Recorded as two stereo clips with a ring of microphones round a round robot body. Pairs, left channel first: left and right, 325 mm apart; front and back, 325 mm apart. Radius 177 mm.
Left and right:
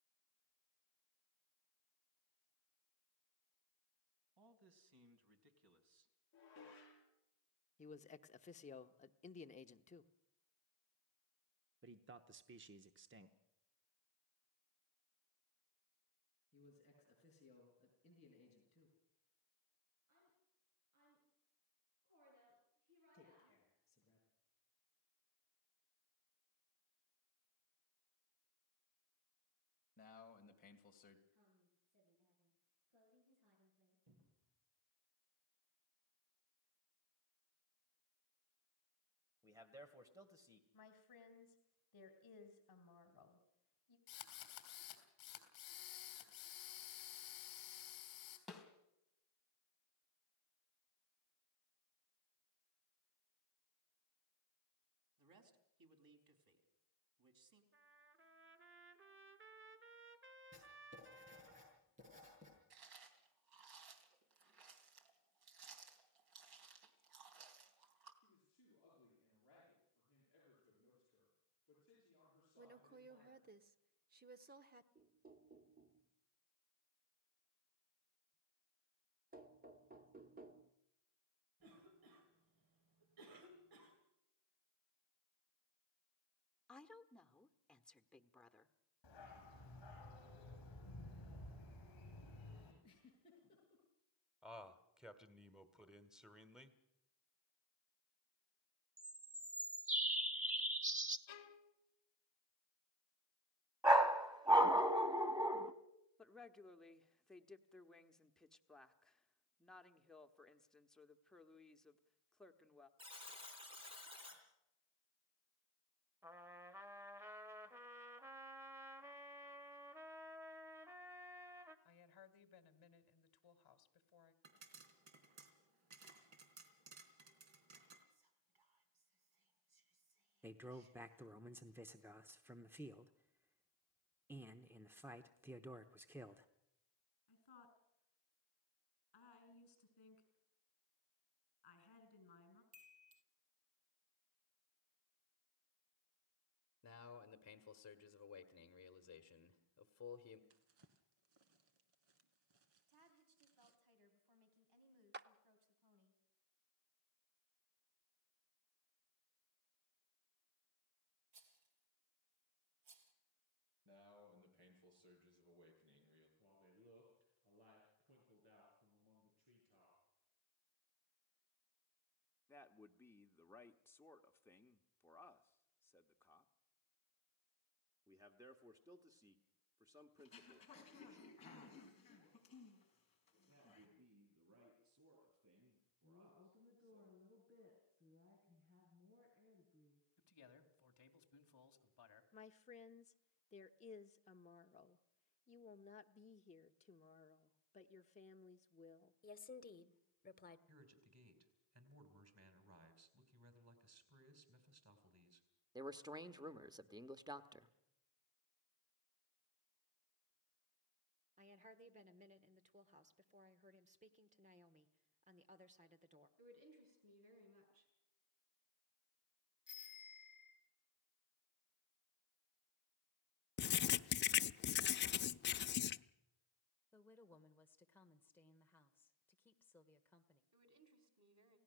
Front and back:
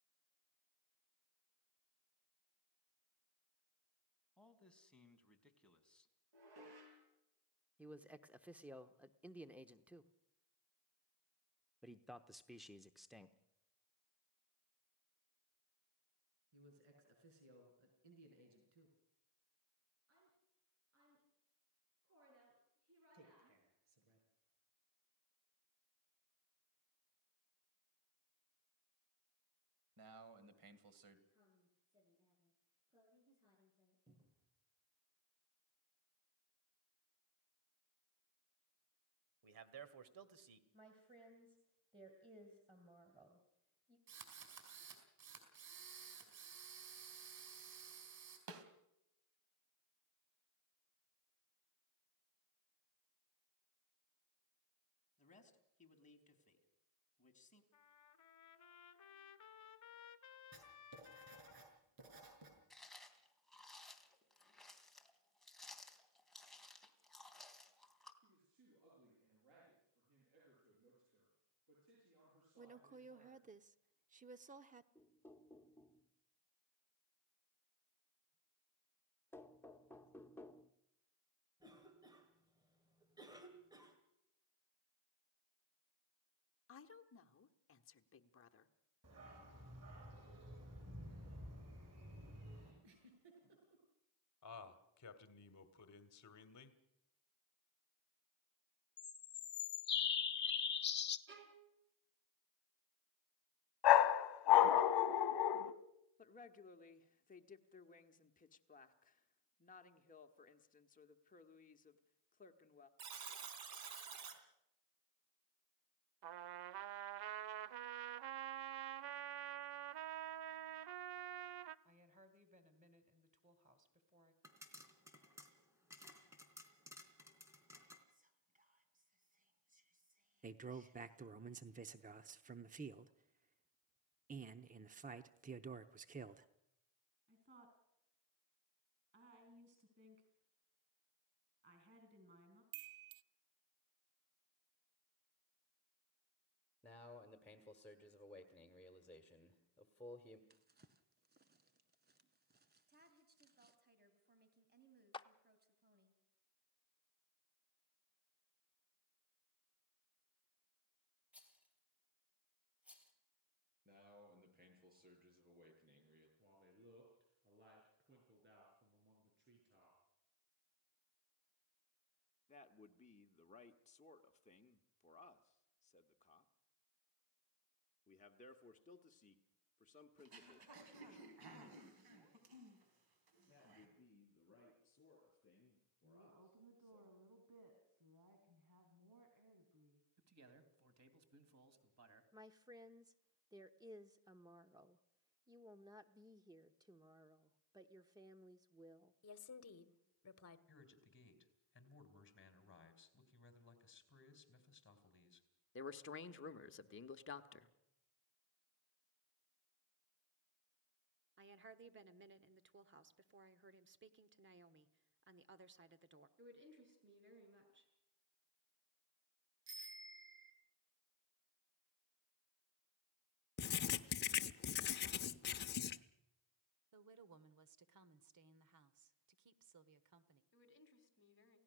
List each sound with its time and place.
4.4 s a man speaking: 85° right, 3 m
6.3 s dishes clattering: 150° left, 6 m
7.8 s a man speaking: 100° left, 0.8 m
11.8 s a man speaking: 90° right, 0.8 m
16.5 s a man speaking: 160° left, 5.5 m
20.1 s a woman speaking: 135° right, 6.5 m
23.1 s a man speaking: 170° left, 7 m
30.0 s a man speaking: 155° left, 2.5 m
31.3 s a woman speaking: 100° right, 10 m
34.1 s a cupboard door: 105° right, 5.5 m
39.4 s a man speaking: 170° right, 2.0 m
40.7 s a woman speaking: 105° left, 2.5 m
44.1 s a drill: 120° left, 4.5 m
48.5 s a snare drum: straight behind, 2.5 m
55.2 s a man speaking: 65° right, 4 m
57.7 s a trumpet: 35° right, 1.8 m
60.5 s writing: 160° right, 7 m
62.7 s chewing: 90° right, 3 m
68.2 s a man speaking: 145° left, 9.5 m
72.6 s a woman speaking: 130° right, 0.9 m
75.0 s knocking: 75° right, 1.1 m
81.6 s a cough: 105° right, 2.5 m
86.7 s a woman speaking: 5° left, 1.2 m
89.0 s a dog barking: 130° left, 8 m
92.8 s a giggle: 165° left, 8 m
94.4 s a man speaking: straight ahead, 1.5 m
99.0 s a bird: 35° right, 1.3 m
101.3 s a violin: 120° left, 3 m
103.8 s a dog barking: 10° right, 1.4 m
106.2 s a woman speaking: 5° left, 1.2 m
113.0 s a buzzer: 165° right, 3.5 m
116.2 s a trumpet: 175° right, 0.7 m
121.8 s a woman speaking: 110° left, 2 m
124.4 s a pop: 100° right, 3.5 m
128.1 s whispering: 115° right, 3.5 m
130.4 s a man speaking: 165° right, 0.7 m
137.3 s a woman speaking: 120° left, 5.5 m
142.7 s a chime: 160° right, 0.5 m
146.8 s a man speaking: 85° left, 1.5 m
150.5 s a drawer: 120° right, 1.5 m
152.9 s a woman speaking: 120° right, 3 m
155.1 s a clap: 65° right, 0.7 m
161.3 s a rattle: 95° right, 3.5 m
163.8 s a man speaking: 115° right, 8.5 m
166.4 s a man speaking: 120° right, 6.5 m
172.5 s a man speaking: 20° left, 1.0 m
178.1 s a man speaking: 25° right, 1.3 m
180.2 s throat clearing: 165° left, 4.5 m
183.5 s a man speaking: 55° right, 8.5 m
186.0 s a woman speaking: 155° right, 3.5 m
190.2 s a man speaking: 135° left, 2.5 m
192.3 s a woman speaking: 120° left, 0.8 m
199.2 s a woman speaking: 35° left, 1.1 m
200.7 s a man speaking: 50° right, 4 m
205.8 s a man speaking: 20° right, 1.1 m
211.4 s a woman speaking: 150° right, 1.2 m
216.4 s a woman speaking: 125° right, 7.5 m
219.7 s a bicycle bell: 175° right, 5.5 m
223.6 s writing: 45° left, 0.7 m
226.9 s a woman speaking: 175° left, 1.3 m
230.5 s a woman speaking: 55° right, 3 m